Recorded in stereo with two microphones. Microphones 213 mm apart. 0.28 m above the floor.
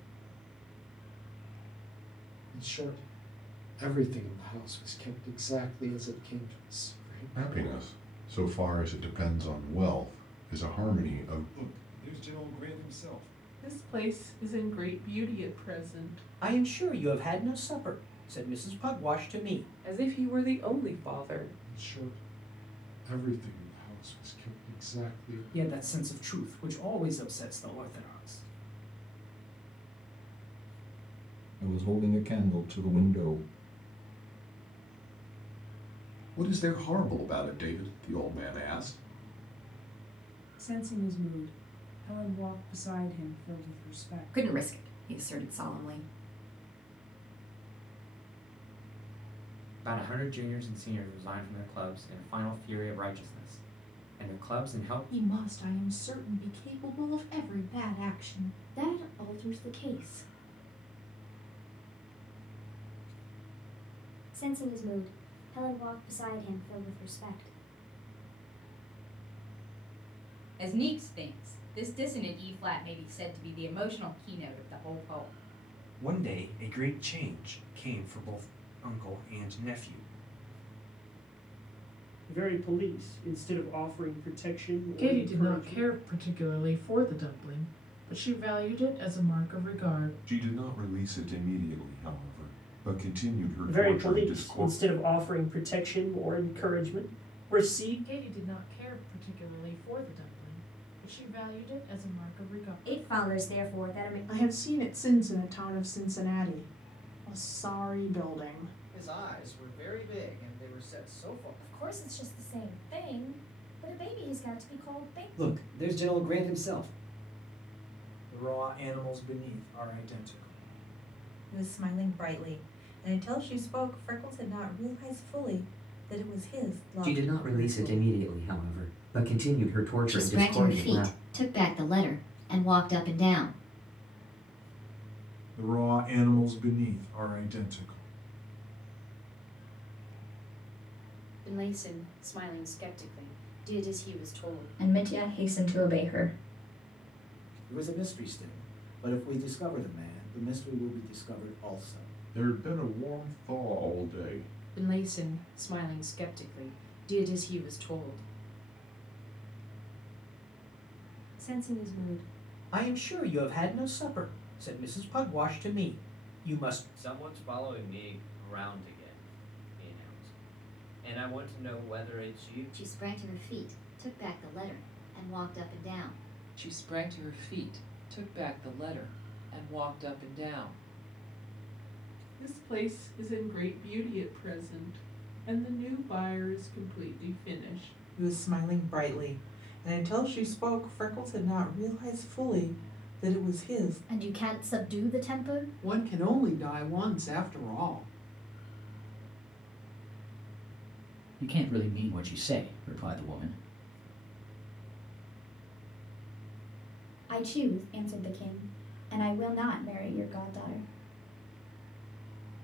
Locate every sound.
2.5 s a man speaking: 20° left (ahead or behind), 1.1 m
7.3 s a man speaking: 20° right (ahead or behind), 1.3 m
11.5 s a man speaking: 35° left (ahead or behind), 1.4 m
13.6 s a woman speaking: 10° right (ahead or behind), 1.0 m
16.4 s a man speaking: centre (ahead or behind), 1.3 m
19.8 s a woman speaking: 10° right (ahead or behind), 0.9 m
21.7 s a man speaking: 25° left (ahead or behind), 1.8 m
25.5 s a man speaking: 20° left (ahead or behind), 1.0 m
31.6 s a man speaking: 30° right (ahead or behind), 1.3 m
36.4 s a man speaking: 35° left (ahead or behind), 1.4 m
40.6 s a woman speaking: 45° left (ahead or behind), 1.6 m
44.3 s a woman speaking: 5° right (ahead or behind), 1.1 m
49.8 s a man speaking: 20° right (ahead or behind), 1.0 m
55.1 s a woman speaking: 30° left (ahead or behind), 1.1 m
58.8 s a woman speaking: 35° left (ahead or behind), 1.5 m
64.3 s a woman speaking: 20° left (ahead or behind), 1.0 m
70.6 s a woman speaking: 25° right (ahead or behind), 1.1 m
76.0 s a man speaking: 10° right (ahead or behind), 1.3 m
82.3 s a man speaking: 30° left (ahead or behind), 1.4 m
85.0 s a woman speaking: 45° left (ahead or behind), 1.6 m
90.3 s a man speaking: 5° right (ahead or behind), 1.3 m
93.7 s a man speaking: 15° left (ahead or behind), 1.3 m
98.0 s a woman speaking: 35° left (ahead or behind), 1.6 m
102.8 s a woman speaking: 20° left (ahead or behind), 1.7 m
104.3 s a woman speaking: 15° left (ahead or behind), 0.9 m
108.9 s a man speaking: 20° left (ahead or behind), 1.6 m
111.6 s a woman speaking: 30° left (ahead or behind), 1.4 m
115.4 s a man speaking: 15° right (ahead or behind), 1.1 m
118.3 s a man speaking: 25° left (ahead or behind), 1.0 m
121.5 s a woman speaking: centre (ahead or behind), 1.5 m
127.0 s a man speaking: 10° left (ahead or behind), 1.7 m
130.1 s a woman speaking: 25° left (ahead or behind), 1.5 m
135.6 s a man speaking: 5° right (ahead or behind), 1.5 m
141.4 s a woman speaking: 15° left (ahead or behind), 1.6 m
144.8 s a woman speaking: 40° left (ahead or behind), 1.2 m
147.7 s a man speaking: 25° left (ahead or behind), 1.1 m
152.3 s a man speaking: 45° left (ahead or behind), 1.6 m
154.8 s a woman speaking: 20° left (ahead or behind), 1.0 m
161.4 s a woman speaking: 45° left (ahead or behind), 1.8 m
162.7 s a man speaking: 15° left (ahead or behind), 1.2 m
167.0 s a man speaking: 25° left (ahead or behind), 1.6 m
172.7 s a woman speaking: 10° left (ahead or behind), 1.4 m
176.6 s a woman speaking: 20° right (ahead or behind), 0.9 m
182.4 s a woman speaking: 35° left (ahead or behind), 1.3 m
188.2 s a woman speaking: 5° left (ahead or behind), 0.9 m
194.1 s a woman speaking: 5° right (ahead or behind), 1.1 m
195.8 s a woman speaking: 10° left (ahead or behind), 1.1 m
201.4 s a man speaking: 20° right (ahead or behind), 1.2 m
207.3 s a woman speaking: 30° left (ahead or behind), 1.1 m